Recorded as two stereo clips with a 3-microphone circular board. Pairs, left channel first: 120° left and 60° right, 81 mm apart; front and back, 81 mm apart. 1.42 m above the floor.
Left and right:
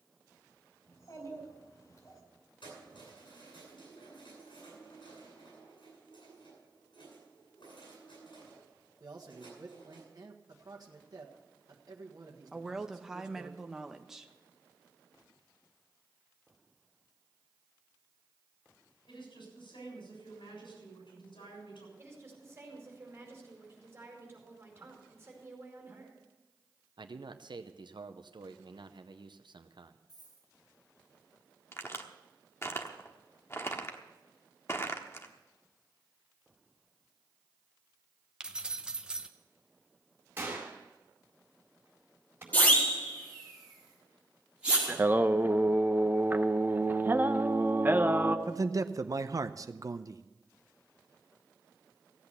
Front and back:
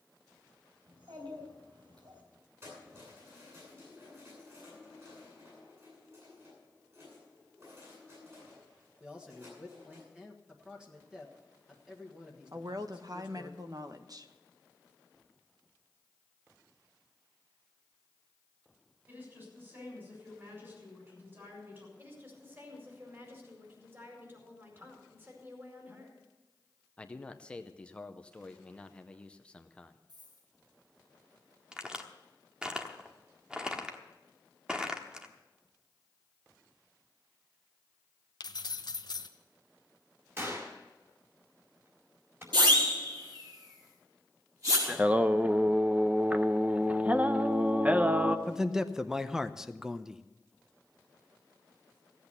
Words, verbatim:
We also knew the width, length, and approximate depth of every one of these. A world of high medical knowledge. It is just the same as if your majesty were to desire me to... It is just the same as if your majesty were to desire me to hold my tongue and send me away unheard. I do not say that these horrible stories may not have a use of some kind. Hello. Hello. Hello. But the depth of my heart, said Gondi.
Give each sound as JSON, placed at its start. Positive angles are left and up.
{"t": 0.9, "sound": "a child speaking", "azimuth_deg": 165, "distance_m": 4.5}
{"t": 2.6, "sound": "keys jangling", "azimuth_deg": 125, "distance_m": 8.5}
{"t": 9.0, "sound": "a man speaking", "azimuth_deg": -100, "distance_m": 1.6}
{"t": 12.5, "sound": "a woman speaking", "azimuth_deg": -145, "distance_m": 1.0}
{"t": 19.1, "sound": "a woman speaking", "azimuth_deg": 120, "distance_m": 7.0}
{"t": 22.0, "sound": "a woman speaking", "azimuth_deg": -120, "distance_m": 4.5}
{"t": 27.0, "sound": "a man speaking", "azimuth_deg": -75, "distance_m": 0.7}
{"t": 30.1, "sound": "a dropped coin", "azimuth_deg": 155, "distance_m": 7.5}
{"t": 31.7, "sound": "a crack", "azimuth_deg": 110, "distance_m": 1.1}
{"t": 38.4, "sound": "keys jangling", "azimuth_deg": 20, "distance_m": 0.8}
{"t": 40.4, "sound": "a gunshot", "azimuth_deg": -125, "distance_m": 4.0}
{"t": 42.5, "sound": "a siren", "azimuth_deg": -170, "distance_m": 4.0}
{"t": 44.9, "sound": "singing", "azimuth_deg": -115, "distance_m": 0.6}
{"t": 48.5, "sound": "a man speaking", "azimuth_deg": -95, "distance_m": 0.7}